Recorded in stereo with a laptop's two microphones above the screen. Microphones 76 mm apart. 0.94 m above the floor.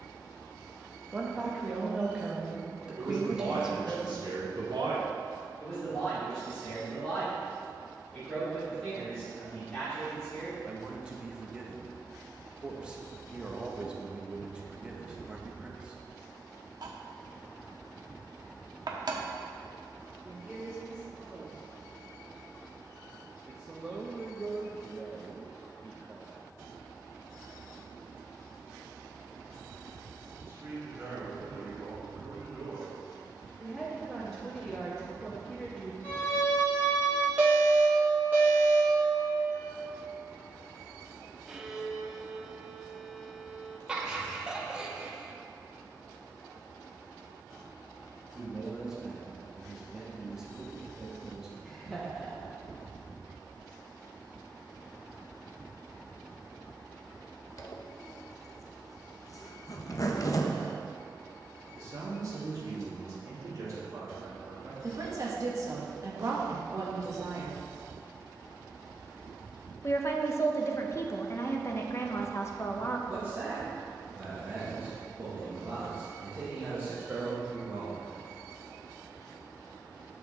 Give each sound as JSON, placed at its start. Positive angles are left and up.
{"t": 1.1, "sound": "a woman speaking", "side_deg": -10, "distance_m": 0.9}
{"t": 3.0, "sound": "a man speaking", "side_deg": -75, "distance_m": 1.9}
{"t": 5.6, "sound": "a man speaking", "side_deg": 10, "distance_m": 2.5}
{"t": 10.6, "sound": "a man speaking", "side_deg": -10, "distance_m": 0.8}
{"t": 16.8, "sound": "cutlery clinking", "side_deg": -60, "distance_m": 0.9}
{"t": 20.2, "sound": "a woman speaking", "side_deg": -20, "distance_m": 1.7}
{"t": 23.5, "sound": "a man speaking", "side_deg": -10, "distance_m": 0.8}
{"t": 30.3, "sound": "a man speaking", "side_deg": -30, "distance_m": 1.7}
{"t": 33.6, "sound": "a woman speaking", "side_deg": 0, "distance_m": 1.5}
{"t": 36.0, "sound": "a violin", "side_deg": 25, "distance_m": 2.5}
{"t": 37.4, "sound": "an alarm", "side_deg": -25, "distance_m": 1.8}
{"t": 41.5, "sound": "a violin", "side_deg": -5, "distance_m": 0.7}
{"t": 43.9, "sound": "laughter", "side_deg": -10, "distance_m": 1.4}
{"t": 48.3, "sound": "a man speaking", "side_deg": -5, "distance_m": 1.2}
{"t": 51.6, "sound": "laughter", "side_deg": 5, "distance_m": 0.6}
{"t": 57.6, "sound": "a zipper", "side_deg": 50, "distance_m": 0.5}
{"t": 61.8, "sound": "a man speaking", "side_deg": -45, "distance_m": 1.6}
{"t": 64.8, "sound": "a woman speaking", "side_deg": -40, "distance_m": 1.2}
{"t": 69.8, "sound": "a woman speaking", "side_deg": 35, "distance_m": 0.7}
{"t": 73.1, "sound": "a man speaking", "side_deg": -25, "distance_m": 1.3}